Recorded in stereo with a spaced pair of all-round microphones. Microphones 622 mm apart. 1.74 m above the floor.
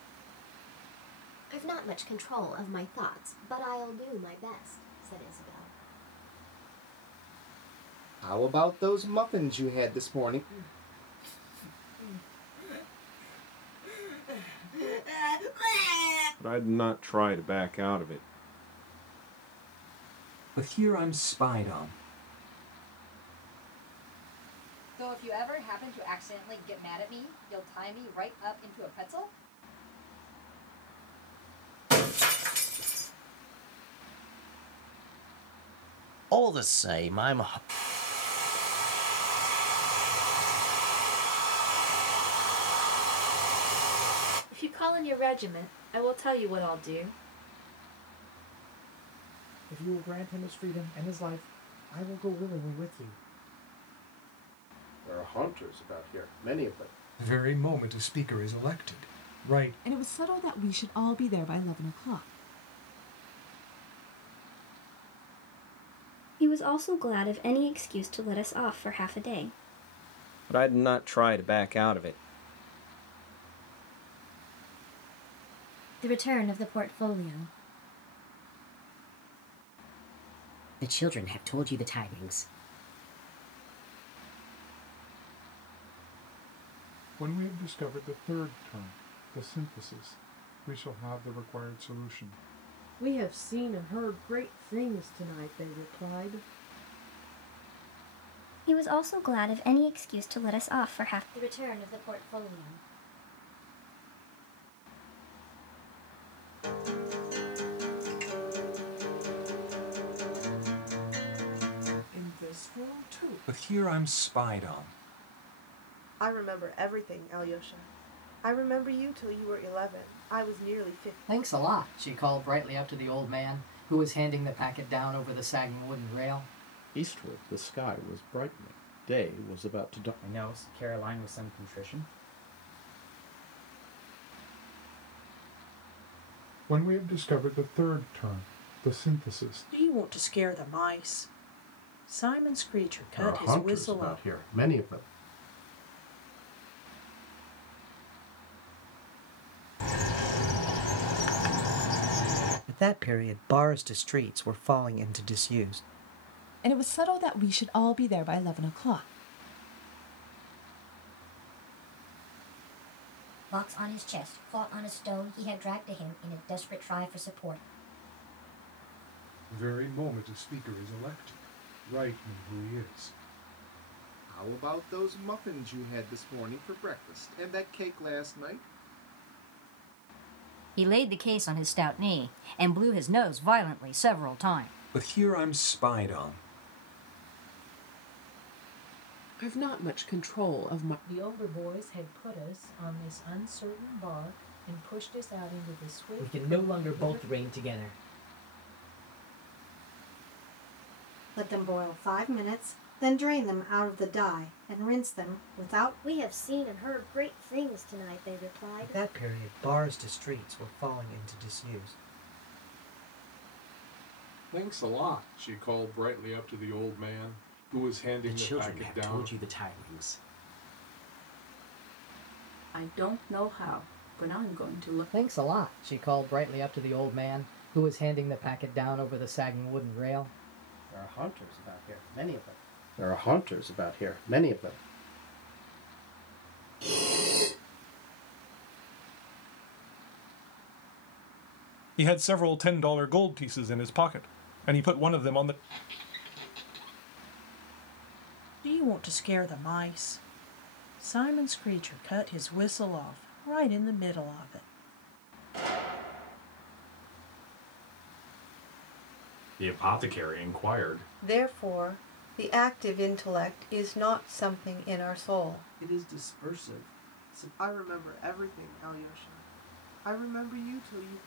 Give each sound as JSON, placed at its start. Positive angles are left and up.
{"t": 1.5, "sound": "a woman speaking", "side_deg": 60, "distance_m": 1.1}
{"t": 8.2, "sound": "a man speaking", "side_deg": -10, "distance_m": 1.4}
{"t": 10.5, "sound": "crying", "side_deg": -20, "distance_m": 2.0}
{"t": 16.4, "sound": "a man speaking", "side_deg": -5, "distance_m": 0.6}
{"t": 20.6, "sound": "a man speaking", "side_deg": -30, "distance_m": 1.0}
{"t": 25.0, "sound": "a woman speaking", "side_deg": -45, "distance_m": 2.0}
{"t": 31.9, "sound": "breaking glass", "side_deg": -45, "distance_m": 2.5}
{"t": 36.3, "sound": "a man speaking", "side_deg": -50, "distance_m": 0.5}
{"t": 37.7, "sound": "a hair dryer", "side_deg": -70, "distance_m": 1.0}
{"t": 44.5, "sound": "a woman speaking", "side_deg": -20, "distance_m": 2.0}
{"t": 49.7, "sound": "a man speaking", "side_deg": -5, "distance_m": 1.6}
{"t": 55.0, "sound": "a man speaking", "side_deg": -45, "distance_m": 2.5}
{"t": 57.2, "sound": "a man speaking", "side_deg": 35, "distance_m": 1.0}
{"t": 59.9, "sound": "a woman speaking", "side_deg": 30, "distance_m": 0.5}
{"t": 66.4, "sound": "a woman speaking", "side_deg": 10, "distance_m": 1.0}
{"t": 70.5, "sound": "a man speaking", "side_deg": 75, "distance_m": 0.6}
{"t": 76.0, "sound": "a woman speaking", "side_deg": 15, "distance_m": 0.7}
{"t": 80.8, "sound": "a woman speaking", "side_deg": 15, "distance_m": 0.8}
{"t": 87.2, "sound": "a man speaking", "side_deg": -10, "distance_m": 2.5}
{"t": 93.0, "sound": "a woman speaking", "side_deg": -15, "distance_m": 0.9}
{"t": 98.7, "sound": "a woman speaking", "side_deg": 45, "distance_m": 0.6}
{"t": 101.3, "sound": "a woman speaking", "side_deg": -50, "distance_m": 2.0}
{"t": 106.6, "sound": "a guitar", "side_deg": -25, "distance_m": 2.5}
{"t": 112.1, "sound": "a woman speaking", "side_deg": -40, "distance_m": 1.6}
{"t": 113.5, "sound": "a man speaking", "side_deg": -50, "distance_m": 0.9}
{"t": 116.2, "sound": "a woman speaking", "side_deg": -75, "distance_m": 1.0}
{"t": 121.3, "sound": "a man speaking", "side_deg": -35, "distance_m": 1.7}
{"t": 127.0, "sound": "a man speaking", "side_deg": 15, "distance_m": 0.6}
{"t": 130.2, "sound": "a man speaking", "side_deg": -70, "distance_m": 1.6}
{"t": 136.7, "sound": "a man speaking", "side_deg": -75, "distance_m": 1.2}
{"t": 139.7, "sound": "a woman speaking", "side_deg": 75, "distance_m": 0.9}
{"t": 143.2, "sound": "a man speaking", "side_deg": 70, "distance_m": 1.5}
{"t": 149.8, "sound": "a bird", "side_deg": 45, "distance_m": 0.8}
{"t": 152.7, "sound": "a man speaking", "side_deg": -70, "distance_m": 0.6}
{"t": 156.6, "sound": "a woman speaking", "side_deg": 50, "distance_m": 0.6}
{"t": 163.5, "sound": "a woman speaking", "side_deg": -60, "distance_m": 2.0}
{"t": 169.5, "sound": "a man speaking", "side_deg": -30, "distance_m": 1.8}
{"t": 174.3, "sound": "a man speaking", "side_deg": -25, "distance_m": 1.0}
{"t": 180.8, "sound": "a woman speaking", "side_deg": -45, "distance_m": 0.6}
{"t": 184.9, "sound": "a man speaking", "side_deg": 70, "distance_m": 0.9}
{"t": 189.4, "sound": "a woman speaking", "side_deg": 15, "distance_m": 0.5}
{"t": 191.1, "sound": "a woman speaking", "side_deg": -65, "distance_m": 1.7}
{"t": 196.2, "sound": "a man speaking", "side_deg": -5, "distance_m": 1.7}
{"t": 201.4, "sound": "a woman speaking", "side_deg": -45, "distance_m": 2.5}
{"t": 206.0, "sound": "a woman speaking", "side_deg": -10, "distance_m": 1.5}
{"t": 208.8, "sound": "a man speaking", "side_deg": -55, "distance_m": 1.9}
{"t": 214.5, "sound": "a man speaking", "side_deg": -35, "distance_m": 2.5}
{"t": 218.3, "sound": "a woman speaking", "side_deg": -25, "distance_m": 1.2}
{"t": 222.7, "sound": "a woman speaking", "side_deg": -35, "distance_m": 2.5}
{"t": 225.1, "sound": "a man speaking", "side_deg": -65, "distance_m": 0.6}
{"t": 230.9, "sound": "a man speaking", "side_deg": -65, "distance_m": 1.9}
{"t": 233.0, "sound": "a man speaking", "side_deg": 15, "distance_m": 1.1}
{"t": 236.8, "sound": "breathing", "side_deg": -20, "distance_m": 1.0}
{"t": 242.0, "sound": "a man speaking", "side_deg": 55, "distance_m": 0.6}
{"t": 245.6, "sound": "a squeak", "side_deg": -10, "distance_m": 2.5}
{"t": 248.6, "sound": "a woman speaking", "side_deg": 45, "distance_m": 0.7}
{"t": 255.5, "sound": "a gunshot", "side_deg": -50, "distance_m": 0.9}
{"t": 259.6, "sound": "a man speaking", "side_deg": -20, "distance_m": 2.0}
{"t": 261.2, "sound": "a woman speaking", "side_deg": 65, "distance_m": 1.2}
{"t": 265.8, "sound": "a man speaking", "side_deg": -35, "distance_m": 1.8}
{"t": 267.6, "sound": "a woman speaking", "side_deg": -25, "distance_m": 1.0}